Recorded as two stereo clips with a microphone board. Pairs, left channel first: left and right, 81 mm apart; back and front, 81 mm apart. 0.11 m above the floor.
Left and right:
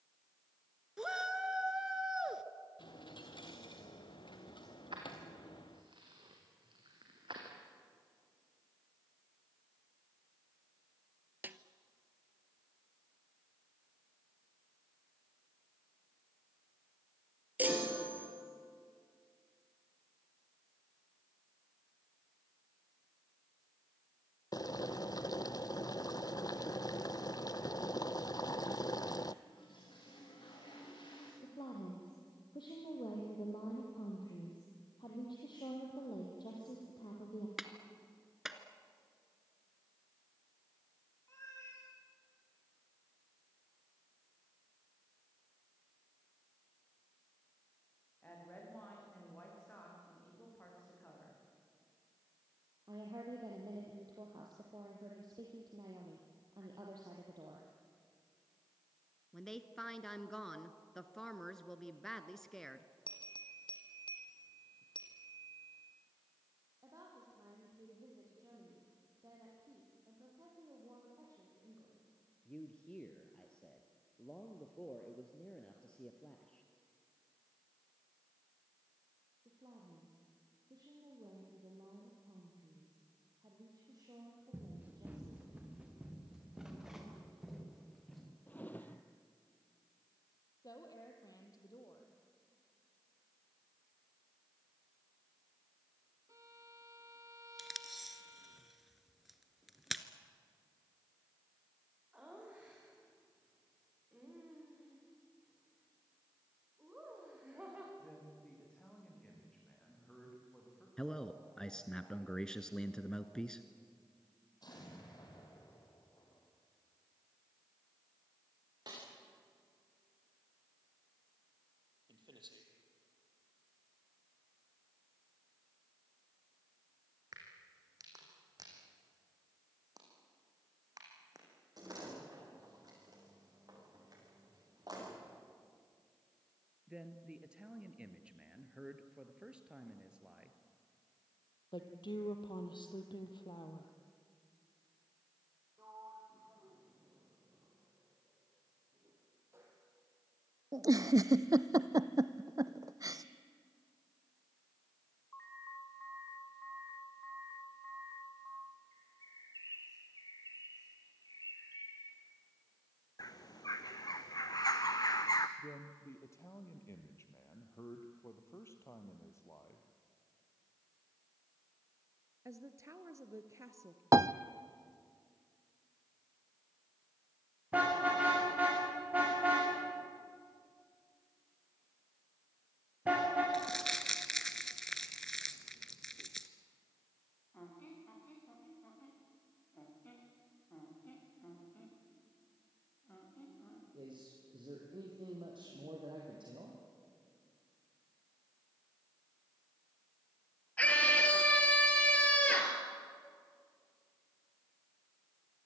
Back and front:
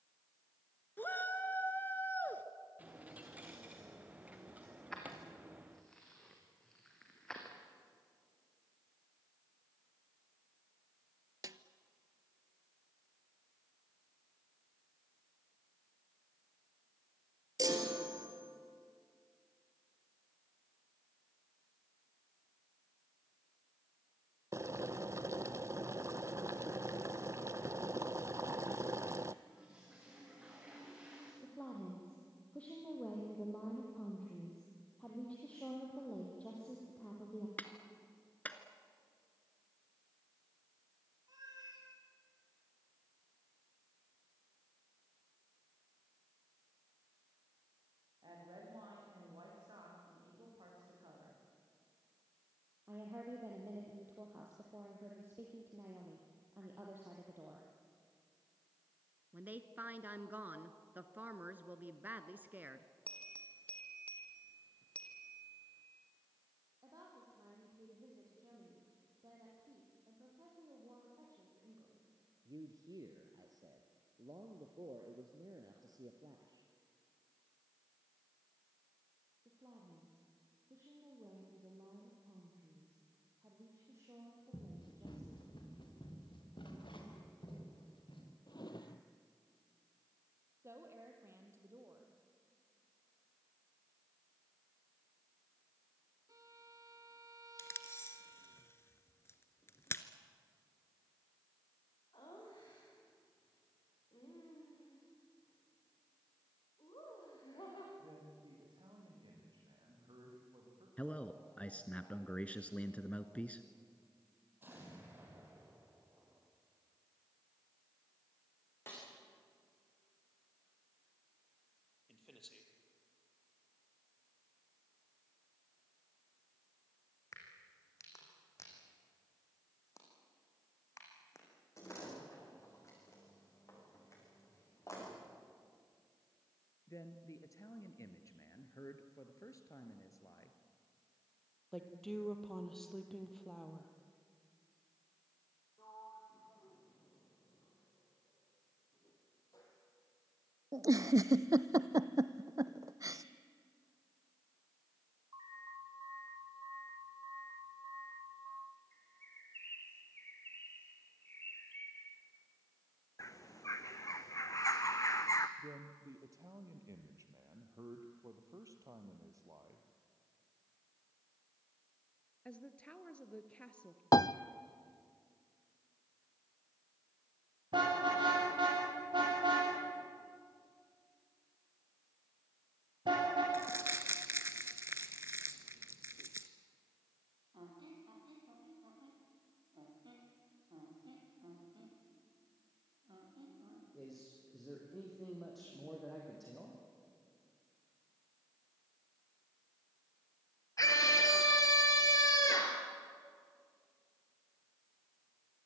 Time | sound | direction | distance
1.0 | a shout | 160° right | 1.3 m
2.8 | a dropped coin | 70° left | 2 m
4.9 | keys jangling | 100° right | 4 m
11.4 | a snare drum | 30° right | 0.7 m
17.6 | a chime | 25° right | 2.5 m
24.5 | boiling | 50° left | 0.7 m
29.4 | a toilet flushing | 75° left | 6.5 m
31.4 | a woman speaking | 105° left | 4 m
37.6 | a clap | 165° right | 1.4 m
41.3 | a cat meowing | 35° left | 6.5 m
48.2 | a woman speaking | 20° left | 9 m
52.9 | a woman speaking | 60° right | 3 m
59.3 | a woman speaking | 15° left | 1.2 m
63.1 | a bell | 105° left | 2 m
66.8 | a woman speaking | 40° right | 5 m
72.5 | a man speaking | 15° left | 1.8 m
79.5 | a woman speaking | 55° right | 4.5 m
84.5 | running footsteps | 155° right | 4.5 m
88.5 | a drawer | 160° left | 1.3 m
90.6 | a woman speaking | 50° left | 3.5 m
96.3 | a violin | 40° right | 2 m
97.6 | tape being pulled | 175° right | 1.1 m
102.1 | laughter | 165° right | 8.5 m
108.0 | a man speaking | 10° left | 7 m
111.0 | a man speaking | 155° left | 1.0 m
114.6 | an explosion | 60° left | 4.5 m
118.9 | a snare drum | 120° right | 9.5 m
122.1 | a man speaking | 95° right | 3.5 m
127.3 | a crack | 130° right | 5 m
131.8 | a door slam | 130° right | 9.5 m
136.9 | a man speaking | 160° right | 1.9 m
141.7 | a woman speaking | 95° left | 2.5 m
145.8 | a sliding door | 145° right | 4 m
150.7 | a giggle | 45° right | 0.8 m
155.3 | an alarm | 25° left | 6.5 m
158.9 | a bird | 120° left | 2.5 m
163.2 | a bird | 130° left | 1.4 m
165.6 | a man speaking | 40° left | 2 m
172.4 | a woman speaking | 110° right | 1.4 m
174.1 | a piano | 140° right | 0.7 m
177.7 | a car horn | 15° right | 9 m
183.5 | crumpling | 10° left | 1.2 m
187.5 | a squeak | 25° left | 7 m
193.9 | a man speaking | 95° right | 4.5 m
200.8 | a scream | 160° left | 2 m